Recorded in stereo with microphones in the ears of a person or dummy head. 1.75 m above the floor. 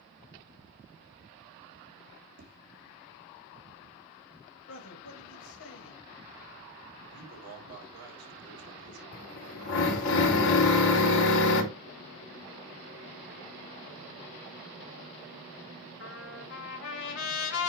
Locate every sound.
2.4 s tapping: 55° right (ahead or behind), 2.5 m
4.7 s a man speaking: 75° left (ahead or behind), 3 m
7.1 s a man speaking: 60° right (ahead or behind), 4.5 m
9.1 s a drill: 70° left (ahead or behind), 3.5 m
16.0 s a trumpet: 75° left (ahead or behind), 2 m